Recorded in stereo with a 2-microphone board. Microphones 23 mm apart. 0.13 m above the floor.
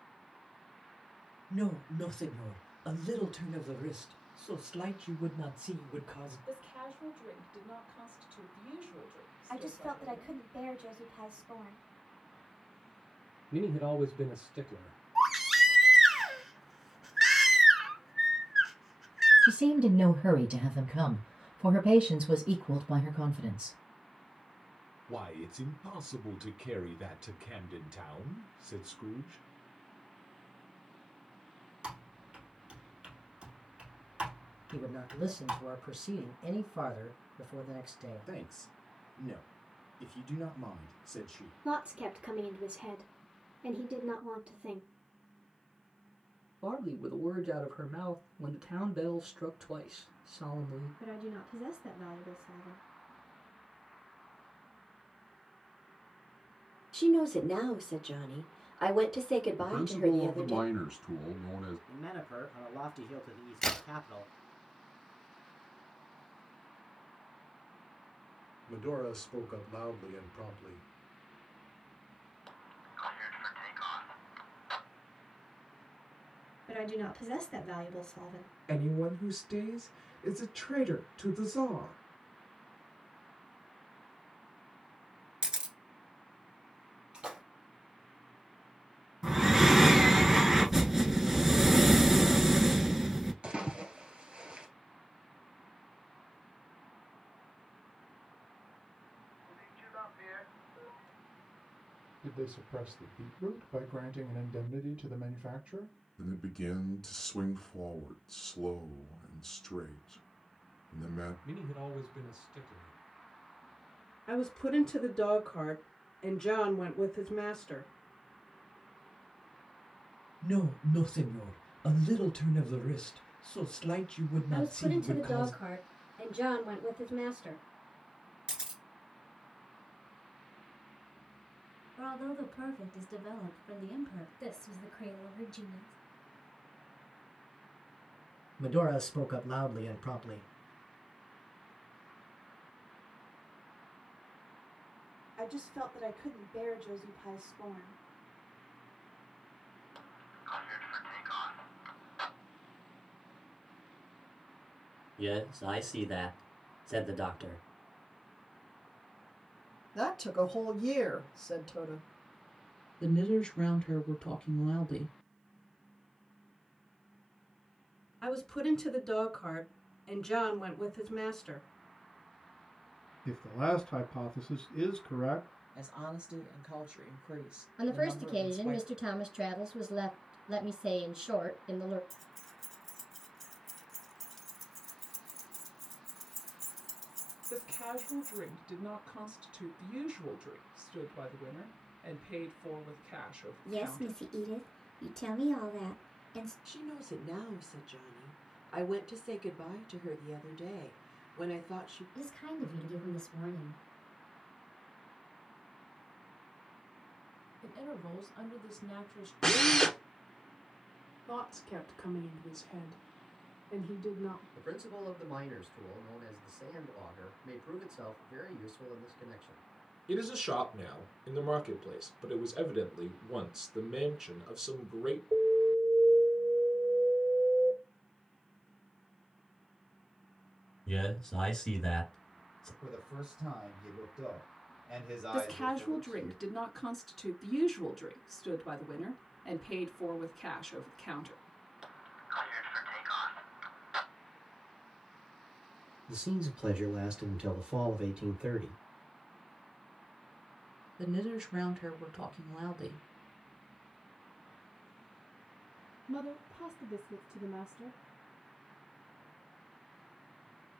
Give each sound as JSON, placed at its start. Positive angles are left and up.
{"t": 1.5, "sound": "a woman speaking", "side_deg": 30, "distance_m": 1.6}
{"t": 6.5, "sound": "a woman speaking", "side_deg": -55, "distance_m": 2.5}
{"t": 9.5, "sound": "a woman speaking", "side_deg": -65, "distance_m": 2.5}
{"t": 13.5, "sound": "a man speaking", "side_deg": -45, "distance_m": 2.0}
{"t": 15.2, "sound": "a baby crying", "side_deg": -5, "distance_m": 0.5}
{"t": 19.4, "sound": "a woman speaking", "side_deg": -55, "distance_m": 2.0}
{"t": 25.1, "sound": "a man speaking", "side_deg": -40, "distance_m": 1.6}
{"t": 31.8, "sound": "typing on a keyboard", "side_deg": -50, "distance_m": 2.5}
{"t": 34.7, "sound": "a man speaking", "side_deg": -25, "distance_m": 1.6}
{"t": 38.3, "sound": "a man speaking", "side_deg": -5, "distance_m": 1.3}
{"t": 41.6, "sound": "a woman speaking", "side_deg": -55, "distance_m": 2.5}
{"t": 46.6, "sound": "a man speaking", "side_deg": -25, "distance_m": 1.1}
{"t": 51.0, "sound": "a woman speaking", "side_deg": -35, "distance_m": 1.3}
{"t": 56.9, "sound": "a woman speaking", "side_deg": -10, "distance_m": 1.5}
{"t": 59.6, "sound": "a man speaking", "side_deg": -20, "distance_m": 1.1}
{"t": 61.9, "sound": "a man speaking", "side_deg": 10, "distance_m": 1.2}
{"t": 63.6, "sound": "a crack", "side_deg": 20, "distance_m": 1.5}
{"t": 68.7, "sound": "a man speaking", "side_deg": 20, "distance_m": 1.5}
{"t": 72.5, "sound": "a man speaking", "side_deg": 20, "distance_m": 1.5}
{"t": 76.7, "sound": "a woman speaking", "side_deg": 35, "distance_m": 1.6}
{"t": 78.7, "sound": "a woman speaking", "side_deg": 0, "distance_m": 1.5}
{"t": 85.4, "sound": "a camera shutter", "side_deg": -40, "distance_m": 0.8}
{"t": 87.1, "sound": "a splash", "side_deg": -45, "distance_m": 1.6}
{"t": 89.2, "sound": "breathing", "side_deg": -15, "distance_m": 0.6}
{"t": 93.4, "sound": "a splash", "side_deg": -50, "distance_m": 1.1}
{"t": 99.5, "sound": "a man speaking", "side_deg": -20, "distance_m": 1.1}
{"t": 102.2, "sound": "a man speaking", "side_deg": -55, "distance_m": 2.5}
{"t": 106.2, "sound": "a man speaking", "side_deg": 20, "distance_m": 1.1}
{"t": 111.4, "sound": "a man speaking", "side_deg": -40, "distance_m": 2.0}
{"t": 114.3, "sound": "a woman speaking", "side_deg": 25, "distance_m": 1.4}
{"t": 120.4, "sound": "a woman speaking", "side_deg": 40, "distance_m": 1.5}
{"t": 124.5, "sound": "a woman speaking", "side_deg": -45, "distance_m": 2.0}
{"t": 128.5, "sound": "a camera shutter", "side_deg": -45, "distance_m": 2.0}
{"t": 132.0, "sound": "a woman speaking", "side_deg": 20, "distance_m": 1.7}
{"t": 134.4, "sound": "a woman speaking", "side_deg": 25, "distance_m": 1.8}
{"t": 138.6, "sound": "a man speaking", "side_deg": 30, "distance_m": 1.4}
{"t": 145.4, "sound": "a woman speaking", "side_deg": -35, "distance_m": 1.9}
{"t": 149.9, "sound": "a man speaking", "side_deg": 20, "distance_m": 1.7}
{"t": 155.2, "sound": "a man speaking", "side_deg": -20, "distance_m": 1.3}
{"t": 159.9, "sound": "a woman speaking", "side_deg": 0, "distance_m": 1.1}
{"t": 163.0, "sound": "a woman speaking", "side_deg": 40, "distance_m": 1.5}
{"t": 168.2, "sound": "a woman speaking", "side_deg": 20, "distance_m": 1.2}
{"t": 173.2, "sound": "a man speaking", "side_deg": 40, "distance_m": 1.5}
{"t": 175.8, "sound": "a woman speaking", "side_deg": -50, "distance_m": 2.5}
{"t": 177.8, "sound": "a woman speaking", "side_deg": -30, "distance_m": 1.7}
{"t": 182.1, "sound": "keys jangling", "side_deg": 0, "distance_m": 1.2}
{"t": 187.5, "sound": "a woman speaking", "side_deg": -50, "distance_m": 1.6}
{"t": 193.7, "sound": "a woman speaking", "side_deg": 20, "distance_m": 1.4}
{"t": 196.7, "sound": "a woman speaking", "side_deg": -20, "distance_m": 1.3}
{"t": 202.2, "sound": "a woman speaking", "side_deg": 35, "distance_m": 1.4}
{"t": 207.6, "sound": "a woman speaking", "side_deg": 25, "distance_m": 1.4}
{"t": 209.4, "sound": "a drill", "side_deg": 15, "distance_m": 1.3}
{"t": 211.3, "sound": "a woman speaking", "side_deg": 15, "distance_m": 1.7}
{"t": 214.6, "sound": "a man speaking", "side_deg": -30, "distance_m": 1.7}
{"t": 220.1, "sound": "a man speaking", "side_deg": -25, "distance_m": 1.2}
{"t": 225.3, "sound": "an alarm", "side_deg": -50, "distance_m": 2.5}
{"t": 230.9, "sound": "a man speaking", "side_deg": 20, "distance_m": 1.9}
{"t": 232.8, "sound": "a man speaking", "side_deg": -30, "distance_m": 2.0}
{"t": 235.3, "sound": "a woman speaking", "side_deg": 5, "distance_m": 1.2}
{"t": 241.8, "sound": "a man speaking", "side_deg": -30, "distance_m": 1.4}
{"t": 246.1, "sound": "a man speaking", "side_deg": -45, "distance_m": 2.0}
{"t": 251.0, "sound": "a woman speaking", "side_deg": -30, "distance_m": 1.2}
{"t": 256.1, "sound": "a woman speaking", "side_deg": -35, "distance_m": 1.7}